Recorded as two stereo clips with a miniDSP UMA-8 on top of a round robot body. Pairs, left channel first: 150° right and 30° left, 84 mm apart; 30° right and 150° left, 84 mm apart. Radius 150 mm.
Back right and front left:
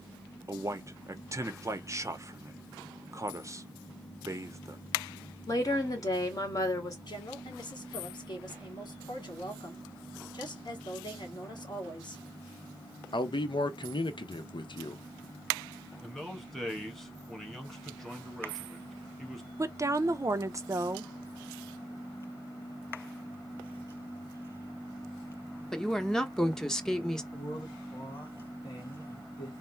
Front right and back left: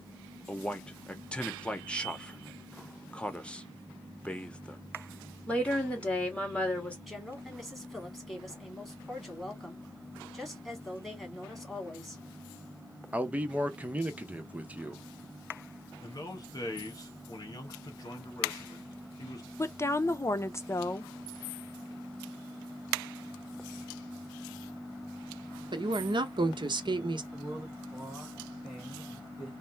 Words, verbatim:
A white, actinic light shot from it, caught us, bathed them. Later in the day, my mother was... General and Missus Phillips gave us a most cordial welcome, just as though they had known us always. I'll be more communicative with you. In those days, when a youngster joined the regiment, he was... Put down the Hornets, though. But you are not going to escape me. The world of law, family,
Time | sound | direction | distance
0.5 | a man speaking | 40° left | 1.0 m
5.5 | a woman speaking | 105° right | 2.0 m
7.1 | a woman speaking | 115° right | 2 m
13.1 | a man speaking | 140° right | 0.8 m
16.0 | a man speaking | 65° right | 1.7 m
19.6 | a woman speaking | 5° left | 0.7 m
25.7 | a woman speaking | 125° left | 0.9 m
27.3 | a man speaking | 125° right | 1.9 m